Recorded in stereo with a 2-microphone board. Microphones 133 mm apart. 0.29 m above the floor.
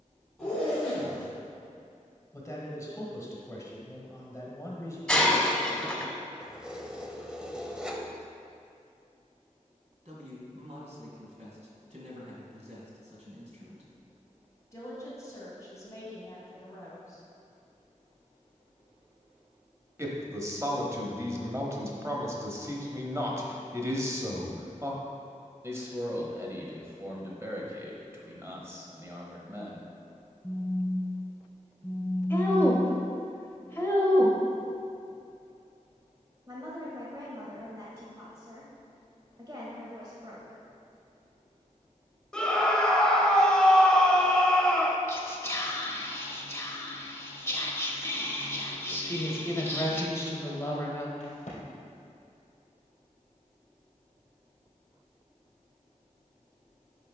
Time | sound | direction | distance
0.4 | a zipper | 10° left (ahead or behind) | 2.5 m
2.3 | a man speaking | 25° left (ahead or behind) | 1.4 m
5.1 | breaking glass | 5° left (ahead or behind) | 0.9 m
6.4 | keys jangling | 5° right (ahead or behind) | 0.7 m
10.1 | a man speaking | 60° right (ahead or behind) | 2.0 m
14.7 | a woman speaking | 25° left (ahead or behind) | 2 m
20.0 | a man speaking | 20° right (ahead or behind) | 1.1 m
25.6 | a man speaking | 20° right (ahead or behind) | 1.3 m
30.4 | a phone buzzing | 10° left (ahead or behind) | 0.6 m
32.3 | a woman speaking | 15° left (ahead or behind) | 1.2 m
36.5 | a woman speaking | 30° right (ahead or behind) | 1.2 m
42.3 | a scream | 5° left (ahead or behind) | 1.0 m
45.1 | whispering | 20° left (ahead or behind) | 0.9 m
49.0 | a woman speaking | 20° left (ahead or behind) | 1.2 m
51.2 | a crack | 65° left (ahead or behind) | 3 m